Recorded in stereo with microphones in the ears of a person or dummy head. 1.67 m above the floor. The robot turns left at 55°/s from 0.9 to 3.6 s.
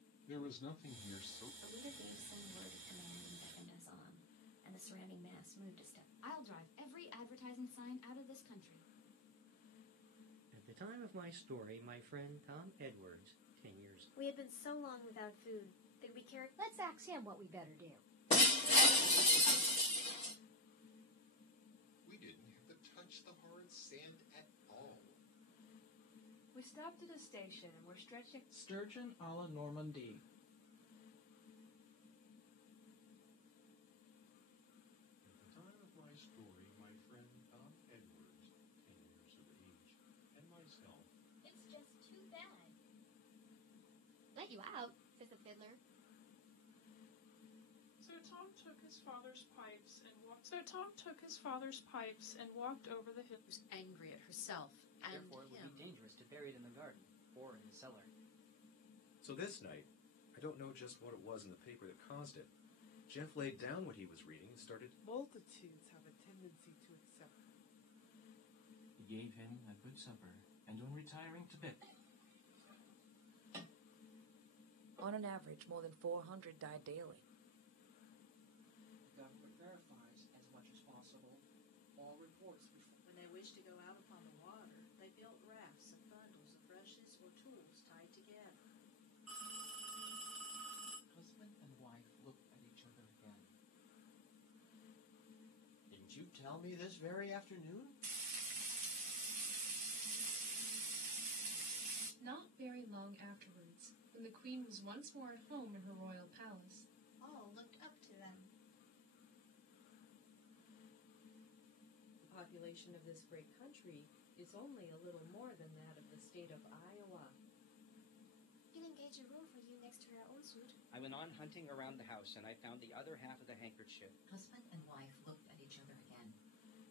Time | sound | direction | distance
0.3 | a man speaking | 45° left | 0.7 m
1.6 | a woman speaking | 110° right | 1.7 m
6.2 | a woman speaking | 80° left | 1.6 m
10.5 | a man speaking | 40° right (ahead or behind) | 0.6 m
14.2 | a woman speaking | 45° left (ahead or behind) | 0.9 m
16.6 | a woman speaking | 15° right (ahead or behind) | 0.5 m
18.3 | breaking glass | 20° left (ahead or behind) | 1.3 m
22.1 | a man speaking | 50° left (ahead or behind) | 1.9 m
26.5 | a woman speaking | 20° left (ahead or behind) | 1.0 m
28.5 | a woman speaking | 20° left (ahead or behind) | 0.6 m
35.2 | a man speaking | 35° left (ahead or behind) | 2 m
41.4 | a woman speaking | 35° left (ahead or behind) | 2 m
44.4 | a woman speaking | 30° right (ahead or behind) | 0.5 m
48.0 | a woman speaking | 60° left (ahead or behind) | 1.6 m
50.5 | a woman speaking | 65° left (ahead or behind) | 0.8 m
53.5 | a woman speaking | 80° left | 0.9 m
55.1 | a man speaking | 15° right (ahead or behind) | 0.8 m
59.2 | a man speaking | 40° left (ahead or behind) | 0.7 m
65.0 | a woman speaking | 35° left (ahead or behind) | 0.5 m
69.0 | a man speaking | 15° left (ahead or behind) | 1.5 m
71.8 | a clink | 15° right (ahead or behind) | 1.7 m
75.0 | a woman speaking | 80° right | 0.5 m
79.0 | a woman speaking | 35° right (ahead or behind) | 1.1 m
83.0 | a woman speaking | 50° left (ahead or behind) | 1.6 m
89.3 | a phone ringing | 5° right (ahead or behind) | 1.0 m
91.1 | a woman speaking | 20° left (ahead or behind) | 0.9 m
95.9 | a man speaking | 75° left (ahead or behind) | 1.1 m
98.0 | frying | 40° right (ahead or behind) | 1.7 m
102.2 | a woman speaking | 55° right (ahead or behind) | 1.3 m
107.2 | a woman speaking | 35° left (ahead or behind) | 2 m
112.2 | a woman speaking | 45° left (ahead or behind) | 0.9 m
118.7 | a woman speaking | 80° left | 1.1 m
120.9 | a man speaking | 25° left (ahead or behind) | 0.6 m
124.3 | a woman speaking | 45° left (ahead or behind) | 2 m